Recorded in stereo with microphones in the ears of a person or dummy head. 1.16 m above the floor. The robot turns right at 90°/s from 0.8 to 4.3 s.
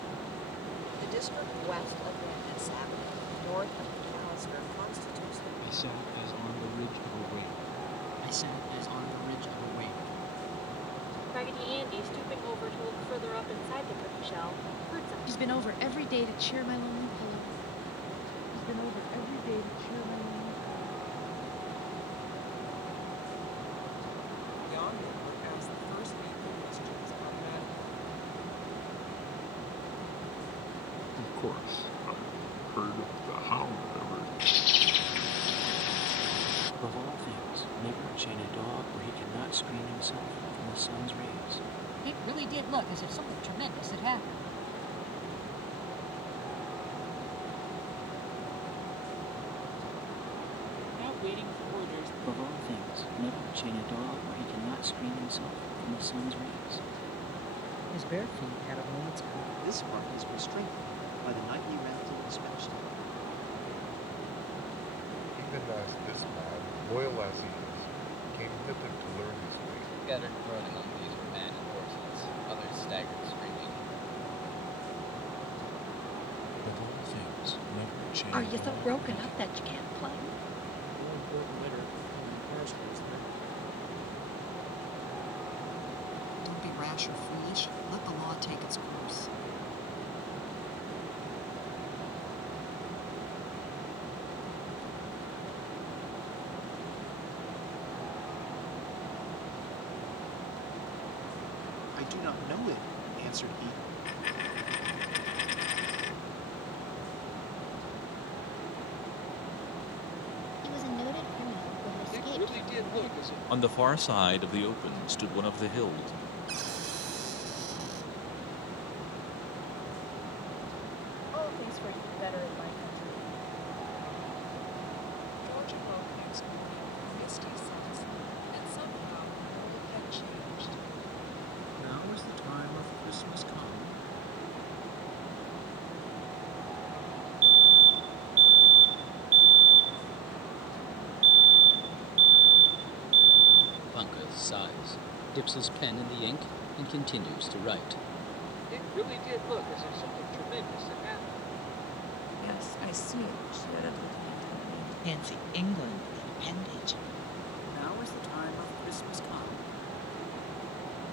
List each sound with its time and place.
1.0 s a woman speaking: 70° right; by 5.5 s 135° right
5.6 s a man speaking: 20° left (ahead or behind)
8.2 s a man speaking: 70° right (ahead or behind)
11.3 s a woman speaking: centre (ahead or behind)
15.3 s a woman speaking: 55° left (ahead or behind)
18.5 s a woman speaking: 45° left (ahead or behind)
24.7 s a woman speaking: 45° left (ahead or behind)
31.2 s a man speaking: 15° left (ahead or behind)
34.4 s a bird: 70° left (ahead or behind)
36.8 s a man speaking: 5° right (ahead or behind)
42.0 s a woman speaking: 25° right (ahead or behind)
50.9 s a woman speaking: 30° right (ahead or behind)
52.2 s a man speaking: 5° right (ahead or behind)
57.9 s a man speaking: centre (ahead or behind)
59.6 s a man speaking: 85° right
65.3 s a man speaking: 15° right (ahead or behind)
70.1 s a man speaking: 5° right (ahead or behind)
76.6 s a man speaking: 55° left (ahead or behind)
78.3 s a woman speaking: 5° left (ahead or behind)
81.0 s a man speaking: 55° right (ahead or behind)
86.5 s a woman speaking: 85° left
102.0 s a man speaking: 80° right
103.8 s a dropped coin: 35° left (ahead or behind)
110.6 s a woman speaking: 20° left (ahead or behind)
112.1 s a woman speaking: 45° left (ahead or behind)
113.5 s a man speaking: 65° left (ahead or behind)
116.5 s a cupboard door: 75° right (ahead or behind)
121.3 s a woman speaking: 20° left (ahead or behind)
125.5 s a woman speaking: 70° left (ahead or behind)
131.8 s a man speaking: 85° right
137.4 s a fire alarm: 35° right (ahead or behind)
143.9 s a man speaking: 25° left (ahead or behind)
148.7 s a woman speaking: 5° right (ahead or behind)
152.4 s a woman speaking: 65° left (ahead or behind)
155.0 s a woman speaking: 30° left (ahead or behind)
157.7 s a man speaking: 65° left (ahead or behind)